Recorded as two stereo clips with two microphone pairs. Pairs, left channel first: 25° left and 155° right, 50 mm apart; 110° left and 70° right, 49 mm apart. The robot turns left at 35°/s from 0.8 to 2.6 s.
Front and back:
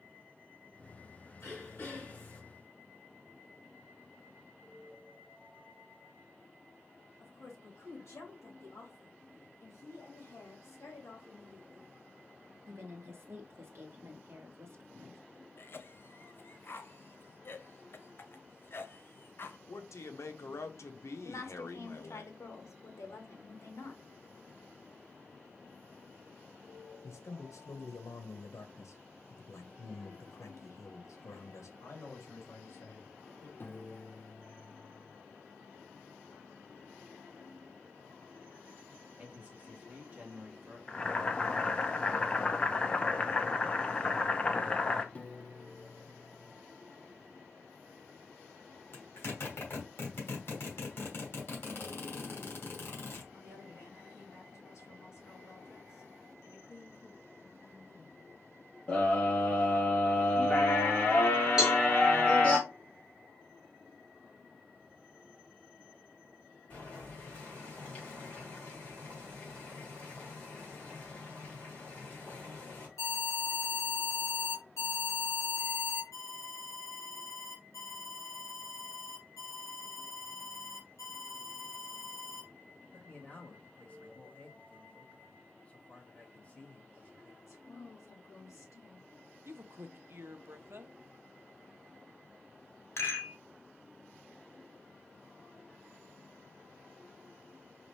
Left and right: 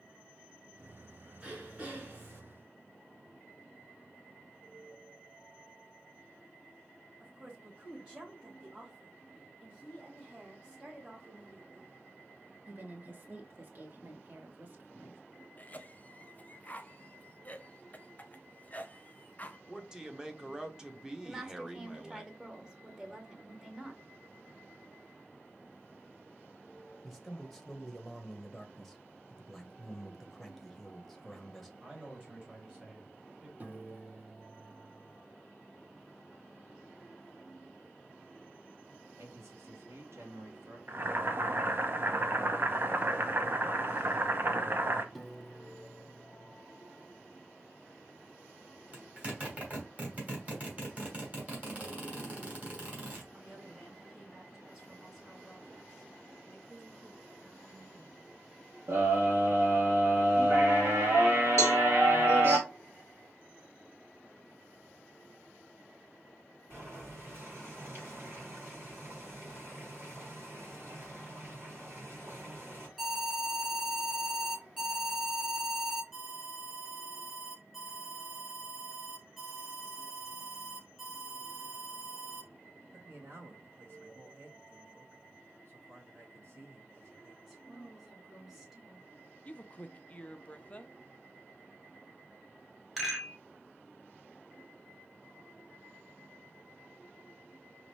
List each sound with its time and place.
1.4 s throat clearing: straight ahead, 2.5 m; by 2.4 s 35° right, 2.5 m
7.2 s a woman speaking: 5° right, 3 m
12.7 s a woman speaking: 120° right, 1.7 m
15.6 s a cough: 55° left, 0.7 m
19.7 s a man speaking: 5° left, 0.9 m
21.2 s a woman speaking: 5° left, 1.2 m
27.0 s a man speaking: 20° left, 1.1 m
31.8 s a man speaking: 10° right, 3.5 m
33.6 s a piano: 15° right, 0.9 m
39.2 s a man speaking: 95° right, 1.6 m
40.9 s boiling: 40° right, 0.6 m
45.1 s a piano: 25° left, 0.6 m
48.9 s a zipper: 15° right, 2.5 m
53.3 s a woman speaking: 5° left, 3 m
58.9 s a scream: 40° right, 1.4 m
61.6 s a cowbell: 80° right, 1.6 m
66.7 s boiling: 35° right, 3 m
73.0 s an alarm: 10° left, 2.5 m
76.1 s an alarm: 10° left, 2 m
82.9 s a man speaking: 40° right, 1.7 m
87.5 s a woman speaking: 10° left, 2.5 m
89.5 s a woman speaking: 170° left, 0.5 m
93.0 s a rattle: 10° left, 2 m